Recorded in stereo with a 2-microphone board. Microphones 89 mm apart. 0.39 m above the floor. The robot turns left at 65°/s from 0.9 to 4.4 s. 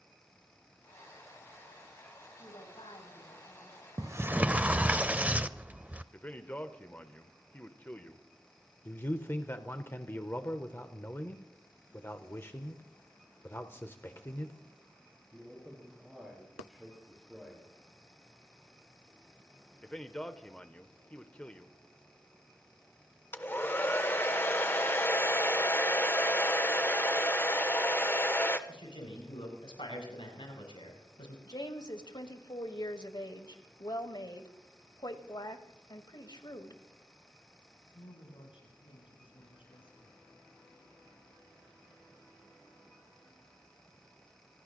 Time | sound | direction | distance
2.4 | a woman speaking | 120° left | 5 m
4.0 | a sliding door | 40° right (ahead or behind) | 0.5 m
6.1 | a man speaking | 20° left (ahead or behind) | 1.0 m
8.8 | a man speaking | 25° left (ahead or behind) | 1.0 m
15.3 | a man speaking | 5° right (ahead or behind) | 5 m
19.8 | a man speaking | 15° left (ahead or behind) | 0.9 m
23.3 | a hair dryer | 25° left (ahead or behind) | 0.9 m
28.7 | a man speaking | 75° left (ahead or behind) | 6.5 m
31.4 | a woman speaking | 55° left (ahead or behind) | 1.6 m
37.9 | a woman speaking | 80° left | 9 m